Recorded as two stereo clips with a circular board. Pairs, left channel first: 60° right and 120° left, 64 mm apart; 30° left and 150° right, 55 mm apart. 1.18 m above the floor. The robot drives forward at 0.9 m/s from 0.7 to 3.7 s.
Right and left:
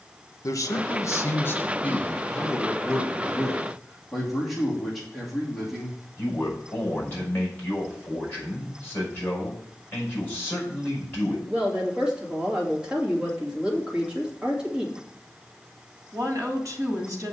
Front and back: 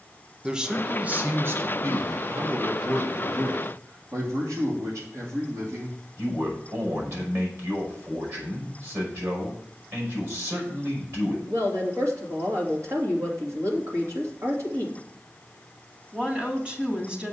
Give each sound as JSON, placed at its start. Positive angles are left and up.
{"t": 0.4, "sound": "a man speaking", "azimuth_deg": -75, "distance_m": 1.3}
{"t": 6.2, "sound": "a man speaking", "azimuth_deg": -125, "distance_m": 5.0}
{"t": 11.5, "sound": "a woman speaking", "azimuth_deg": -165, "distance_m": 2.5}
{"t": 16.1, "sound": "a woman speaking", "azimuth_deg": 150, "distance_m": 2.5}